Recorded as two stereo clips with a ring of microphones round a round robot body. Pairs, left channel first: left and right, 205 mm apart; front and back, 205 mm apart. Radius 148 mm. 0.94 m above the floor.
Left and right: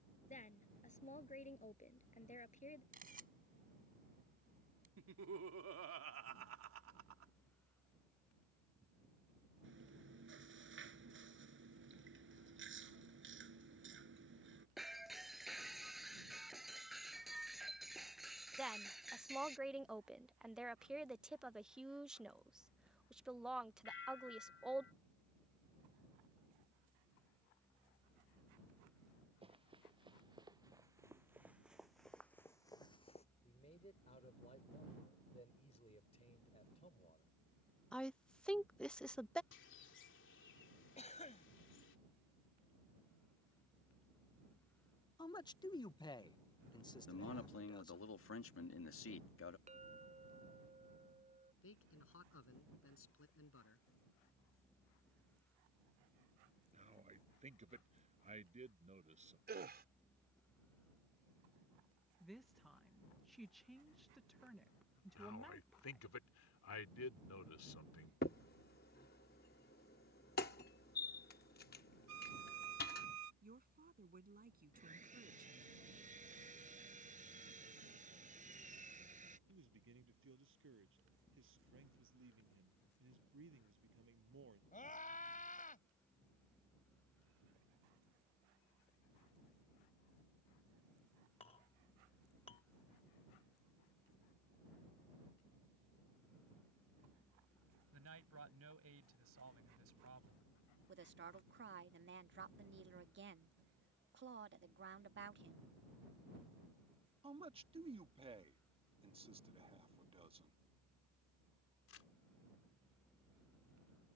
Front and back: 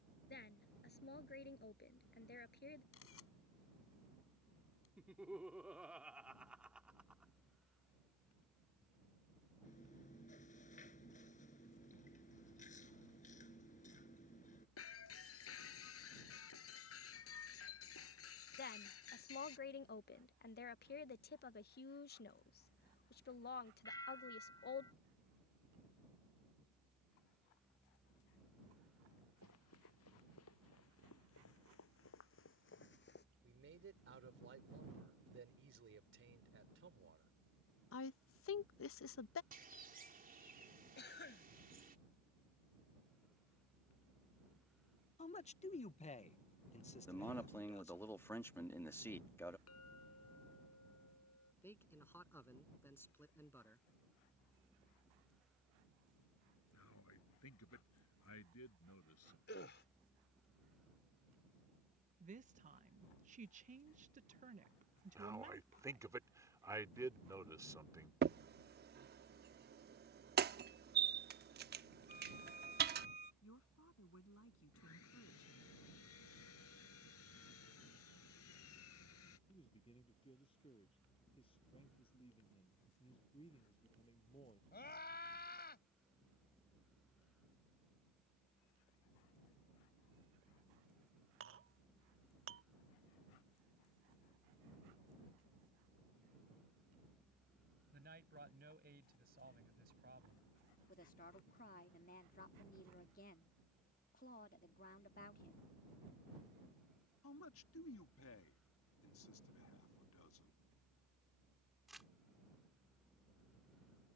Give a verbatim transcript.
Then, a small grating opened, and there appeared... Then, a small grating opened, and there appeared the tip of a huge nose, which belonged to the ugliest old... We made it out of light water, then easily obtained at Tumwater. I think this is the best... How much do you pay? The monoplane with the little Frenchman in the seat got... Bake in a hot oven, then split and butter. Now I think of it, I did notice. This time, she changed the turnip into now a... Now I think of it, I did notice something. Your father would like you to encourage him. He was beginning to feel discouraged. His strength was leaving him, and his breathing was becoming more than... Ah! The night brought no aid to the solving of this problem. With a startled cry, the man dropped the needler again, clawed at the ground about him. How much do you pay? Insisted a half a dozen.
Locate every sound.
0.3 s a woman speaking: 35° left
2.9 s a camera shutter: 45° right
5.0 s laughter: 95° right
9.6 s chewing: 65° right
14.8 s breaking glass: straight ahead
18.6 s a woman speaking: 5° right
23.9 s a bell: 70° left
29.4 s running footsteps: 25° right; by 33.3 s 35° left
33.4 s a man speaking: 160° left
37.9 s a woman speaking: 5° left
39.5 s a bird: 135° left
41.0 s a cough: 35° left
45.2 s a man speaking: 30° left
47.1 s a man speaking: 80° left
49.7 s a clink: 35° right
51.6 s a man speaking: 80° left
56.7 s a man speaking: 35° right
59.5 s a gasp: 50° right
62.2 s a woman speaking: straight behind
65.2 s a man speaking: 105° left
68.2 s a crack: 145° left
72.1 s a violin: 115° right
73.4 s a woman speaking: 45° right
74.7 s sawing: 40° right
79.5 s a man speaking: 75° right
84.7 s a scream: 40° left
91.4 s a clink: 160° left
97.9 s a man speaking: 120° right
100.9 s a woman speaking: 60° right
107.2 s a man speaking: 25° right
111.9 s crumpling: 90° left